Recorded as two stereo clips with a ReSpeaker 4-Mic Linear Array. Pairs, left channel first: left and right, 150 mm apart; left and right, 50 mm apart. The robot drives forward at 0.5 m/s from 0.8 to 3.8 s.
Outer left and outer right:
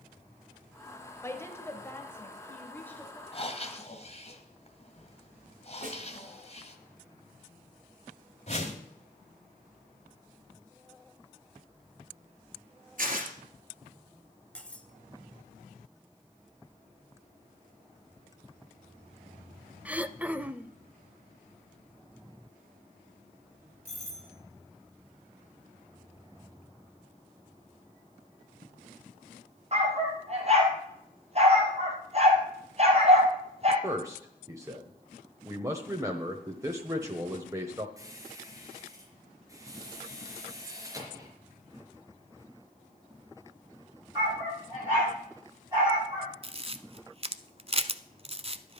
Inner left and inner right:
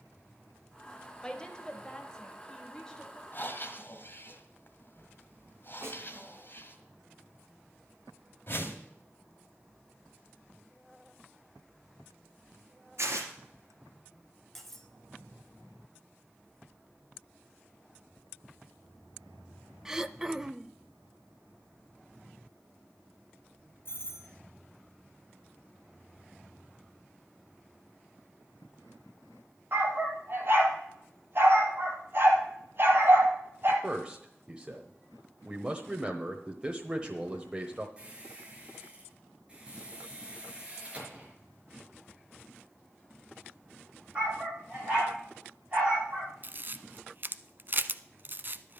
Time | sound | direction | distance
1.2 | a woman speaking | 20° left (ahead or behind) | 1.2 m
3.3 | breathing | 40° left (ahead or behind) | 1.8 m
5.8 | a snare drum | 55° right (ahead or behind) | 3 m
8.5 | a whoosh | 45° left (ahead or behind) | 2 m
13.0 | tearing paper | 60° right (ahead or behind) | 3 m
14.6 | cutlery clinking | 10° left (ahead or behind) | 1.3 m
19.9 | throat clearing | 10° right (ahead or behind) | 0.5 m
23.9 | a doorbell | 45° left (ahead or behind) | 3 m
29.7 | a dog barking | 45° right (ahead or behind) | 2.5 m
33.8 | a man speaking | 20° right (ahead or behind) | 1.1 m
38.0 | a squeak | 20° right (ahead or behind) | 4 m
44.1 | a dog barking | 30° right (ahead or behind) | 9 m
46.4 | a camera shutter | 40° right (ahead or behind) | 0.6 m